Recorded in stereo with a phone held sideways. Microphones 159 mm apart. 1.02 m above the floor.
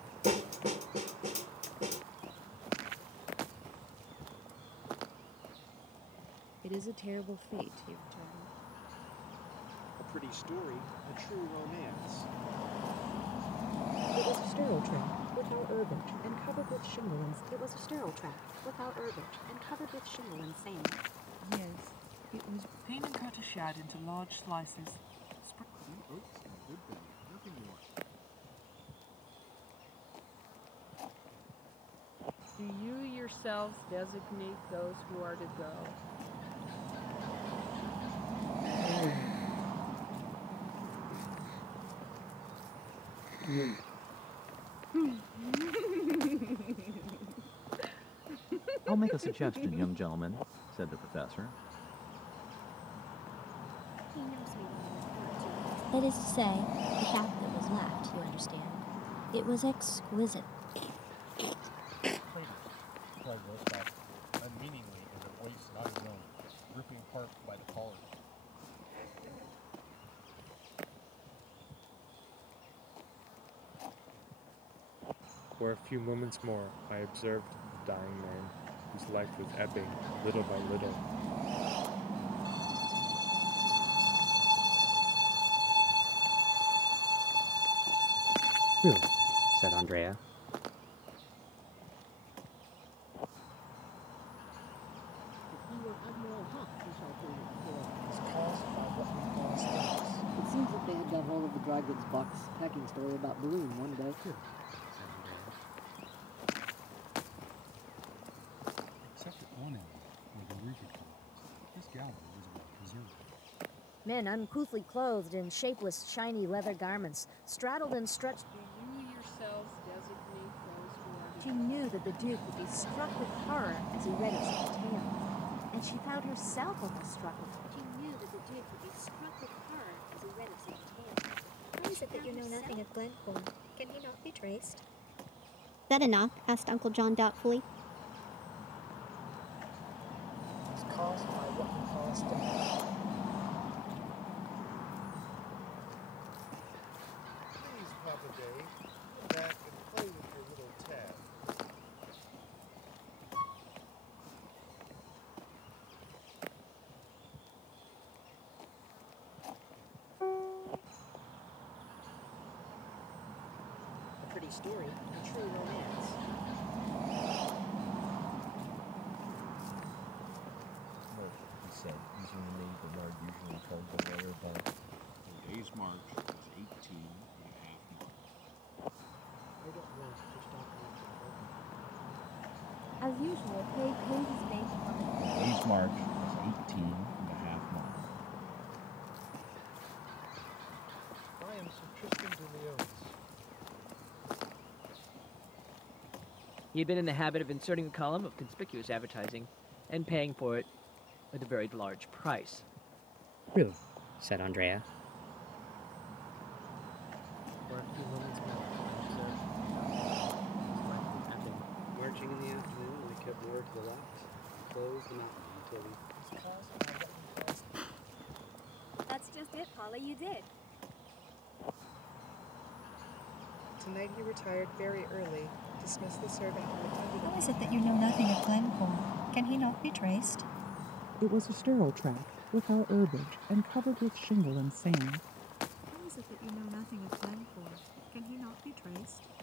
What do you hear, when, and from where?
0.2 s a snare drum: 50° right (ahead or behind)
6.6 s a woman speaking: 50° right (ahead or behind)
10.0 s a man speaking: 70° left (ahead or behind)
14.2 s a woman speaking: 80° left
17.5 s a woman speaking: 5° left (ahead or behind)
21.4 s a woman speaking: 75° right (ahead or behind)
22.9 s a woman speaking: 10° left (ahead or behind)
25.7 s a man speaking: 20° right (ahead or behind)
32.6 s a woman speaking: 10° left (ahead or behind)
38.6 s a cough: 85° left
44.9 s laughter: 5° right (ahead or behind)
48.9 s a man speaking: centre (ahead or behind)
54.1 s a woman speaking: 70° left (ahead or behind)
55.9 s a woman speaking: 25° left (ahead or behind)
60.8 s footsteps: 50° left (ahead or behind); by 62.2 s 5° right (ahead or behind)
62.3 s a man speaking: 40° left (ahead or behind)
68.9 s a squeak: 65° right (ahead or behind)
75.6 s a man speaking: 70° right (ahead or behind)
82.5 s a violin: 25° right (ahead or behind)
88.8 s a man speaking: 20° right (ahead or behind)
95.5 s a man speaking: 30° left (ahead or behind)
98.0 s a man speaking: 60° right (ahead or behind)
100.4 s a man speaking: 45° right (ahead or behind)
104.2 s a man speaking: 25° right (ahead or behind)
109.0 s a man speaking: 75° right (ahead or behind)
114.0 s a woman speaking: 20° left (ahead or behind)
118.5 s a woman speaking: 60° left (ahead or behind)
121.4 s a woman speaking: 15° left (ahead or behind)
127.7 s a woman speaking: 75° right (ahead or behind)
131.8 s a woman speaking: 70° left (ahead or behind)
135.9 s a woman speaking: 45° right (ahead or behind)
140.7 s a man speaking: 25° right (ahead or behind)
147.6 s a man speaking: 60° left (ahead or behind)
153.3 s a flute: 30° right (ahead or behind)
160.2 s a piano: 25° left (ahead or behind)
164.2 s a man speaking: 60° left (ahead or behind)
171.1 s a man speaking: 70° right (ahead or behind)
175.2 s a man speaking: 55° right (ahead or behind)
179.6 s a man speaking: 5° left (ahead or behind)
183.0 s a woman speaking: 15° left (ahead or behind)
185.2 s a man speaking: 70° right (ahead or behind)
191.4 s a man speaking: 5° left (ahead or behind)
196.7 s a man speaking: 5° left (ahead or behind)
203.6 s a man speaking: 60° right (ahead or behind)
207.7 s a man speaking: 30° right (ahead or behind)
211.9 s a man speaking: 65° left (ahead or behind)
216.2 s a man speaking: 75° right (ahead or behind)
217.7 s crushing: 5° right (ahead or behind)
219.1 s a woman speaking: 15° left (ahead or behind)
223.8 s a woman speaking: 70° left (ahead or behind)
227.2 s a woman speaking: 55° left (ahead or behind)
231.2 s a woman speaking: 65° right (ahead or behind)
235.9 s a woman speaking: 15° right (ahead or behind)